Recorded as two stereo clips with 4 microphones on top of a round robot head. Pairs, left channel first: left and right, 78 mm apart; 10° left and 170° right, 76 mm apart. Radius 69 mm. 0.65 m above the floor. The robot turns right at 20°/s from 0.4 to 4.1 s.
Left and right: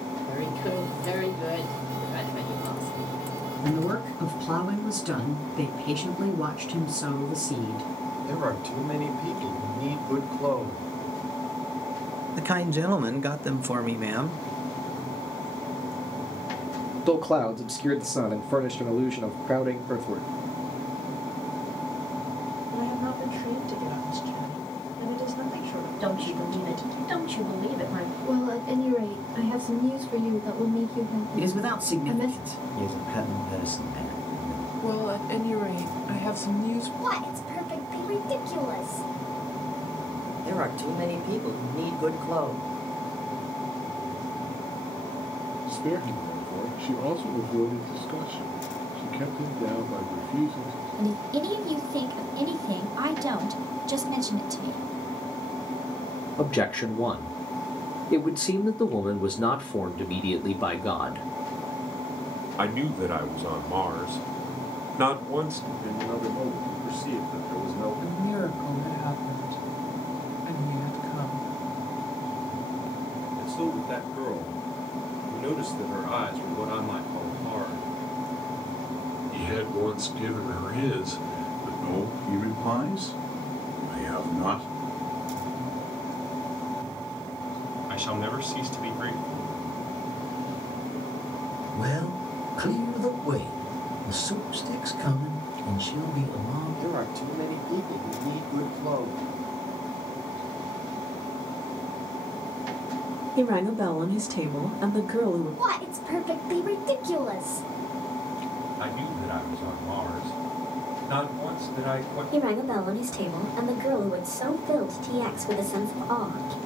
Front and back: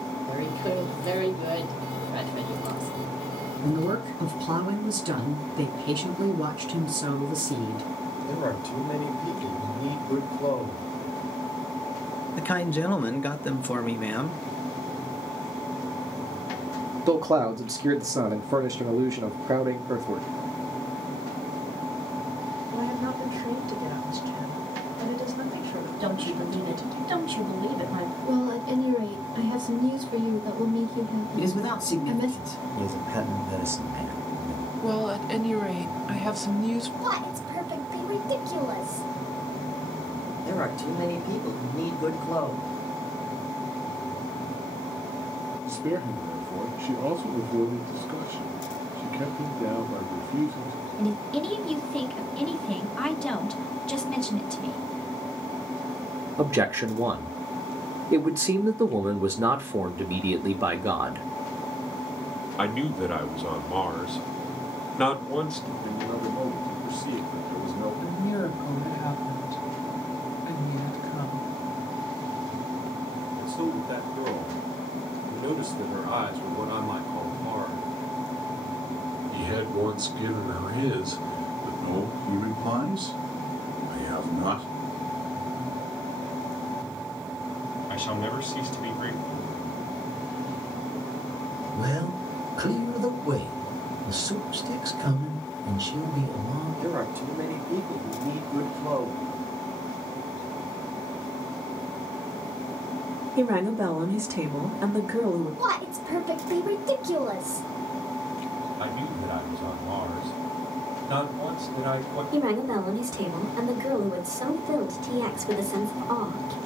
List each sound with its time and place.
0.3 s a woman speaking: 150° left, 2 m; by 3.1 s 155° right, 2 m
3.6 s a woman speaking: straight behind, 3 m; by 7.9 s 170° right, 3 m
8.3 s a man speaking: 15° right, 2.5 m
12.4 s a man speaking: 45° right, 0.6 m
17.1 s a man speaking: 175° right, 0.7 m
22.7 s a woman speaking: 140° right, 2.5 m
26.0 s a woman speaking: 170° right, 2.5 m
28.2 s a woman speaking: 165° right, 2 m
31.4 s a man speaking: 20° right, 2.5 m
32.8 s a man speaking: 150° left, 0.9 m
34.8 s a woman speaking: 100° left, 1.0 m
37.0 s a woman speaking: straight behind, 1.4 m
40.5 s a man speaking: 30° right, 1.9 m
45.7 s a man speaking: 150° right, 0.9 m
51.0 s a woman speaking: 70° right, 0.9 m
56.4 s a man speaking: 160° left, 0.7 m
62.6 s a man speaking: 65° right, 1.3 m
65.8 s a man speaking: 165° right, 3.5 m
68.0 s a woman speaking: 45° left, 1.3 m
73.4 s a man speaking: 175° right, 2.5 m
79.3 s a man speaking: 175° right, 2.5 m
81.8 s a man speaking: 165° right, 3.5 m
87.9 s a man speaking: 15° right, 2.5 m
91.8 s a man speaking: 140° right, 3 m
96.8 s a man speaking: 115° right, 1.4 m
103.4 s a woman speaking: 130° right, 1.7 m
105.6 s a woman speaking: 145° right, 1.9 m
108.8 s a man speaking: 150° right, 4.5 m
112.3 s a woman speaking: 135° right, 2.5 m